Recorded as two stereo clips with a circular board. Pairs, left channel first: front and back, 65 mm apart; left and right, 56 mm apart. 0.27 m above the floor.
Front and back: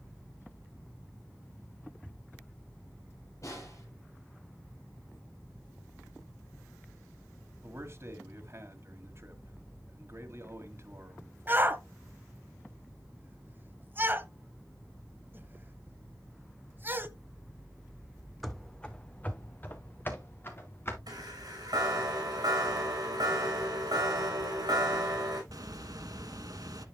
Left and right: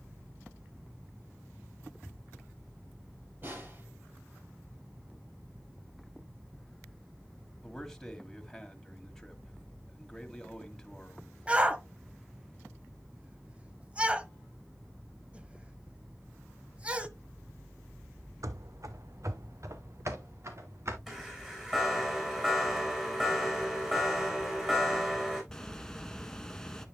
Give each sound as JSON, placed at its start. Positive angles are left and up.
{"t": 3.4, "sound": "a snare drum", "azimuth_deg": -40, "distance_m": 5.0}
{"t": 7.6, "sound": "a man speaking", "azimuth_deg": 170, "distance_m": 1.7}
{"t": 11.5, "sound": "a shout", "azimuth_deg": -145, "distance_m": 1.1}
{"t": 18.4, "sound": "running footsteps", "azimuth_deg": -90, "distance_m": 0.7}
{"t": 21.1, "sound": "a chime", "azimuth_deg": -170, "distance_m": 4.5}
{"t": 25.5, "sound": "a bird", "azimuth_deg": 170, "distance_m": 1.0}